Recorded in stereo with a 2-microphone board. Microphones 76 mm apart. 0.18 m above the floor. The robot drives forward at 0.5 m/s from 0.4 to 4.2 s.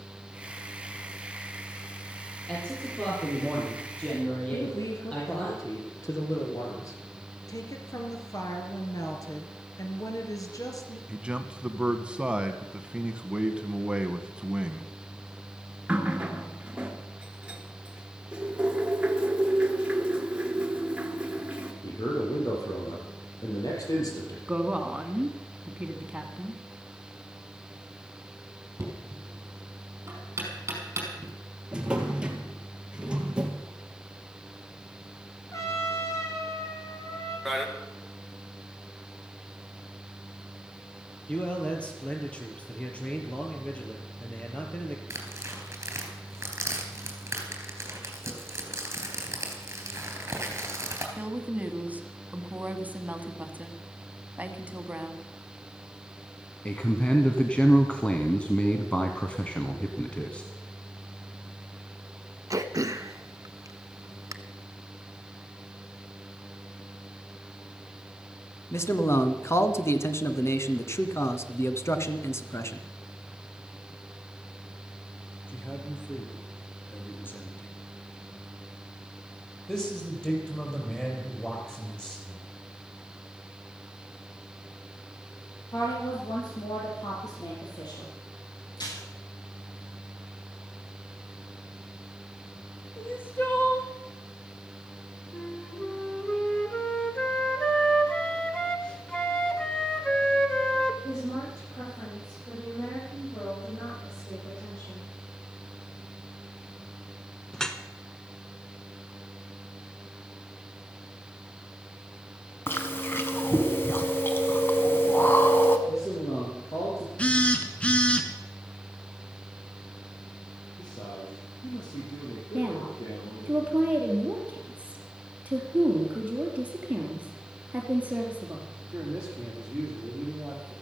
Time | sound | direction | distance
2.5 | a man speaking | 15° left (ahead or behind) | 6 m
4.5 | a woman speaking | 45° left (ahead or behind) | 3.5 m
7.5 | a woman speaking | 50° left (ahead or behind) | 3 m
11.1 | a man speaking | 15° right (ahead or behind) | 1.1 m
15.9 | a running tap | 15° right (ahead or behind) | 1.6 m
21.8 | a man speaking | 55° left (ahead or behind) | 5 m
24.5 | a woman speaking | 15° right (ahead or behind) | 1.6 m
28.8 | knocking | 35° right (ahead or behind) | 4.5 m
31.7 | a drawer | 15° right (ahead or behind) | 2 m
35.5 | a trumpet | 50° left (ahead or behind) | 4.5 m
37.5 | a man speaking | centre (ahead or behind) | 3 m
41.3 | a man speaking | 15° left (ahead or behind) | 3.5 m
45.1 | tearing paper | 35° right (ahead or behind) | 3.5 m
51.2 | a woman speaking | 20° right (ahead or behind) | 1.6 m
56.6 | a man speaking | 15° left (ahead or behind) | 1.3 m
62.5 | throat clearing | 50° right (ahead or behind) | 0.9 m
68.7 | a man speaking | 40° left (ahead or behind) | 1.4 m
75.5 | a man speaking | 30° left (ahead or behind) | 3.5 m
79.7 | a man speaking | 15° left (ahead or behind) | 4.5 m
85.7 | a woman speaking | 70° left (ahead or behind) | 4.5 m
88.8 | a splash | 80° left | 8 m
93.0 | crying | 30° left (ahead or behind) | 2.5 m
95.3 | a flute | 15° left (ahead or behind) | 1.4 m
101.0 | a woman speaking | 45° left (ahead or behind) | 9 m
107.5 | dripping | 5° left (ahead or behind) | 1.2 m
112.7 | chewing | 30° left (ahead or behind) | 1.8 m
115.9 | a man speaking | 40° left (ahead or behind) | 3.5 m
117.2 | a phone buzzing | 15° left (ahead or behind) | 1.7 m
120.8 | a man speaking | 75° left (ahead or behind) | 4 m
122.5 | a woman speaking | 20° right (ahead or behind) | 3.5 m
128.9 | a man speaking | 15° right (ahead or behind) | 7.5 m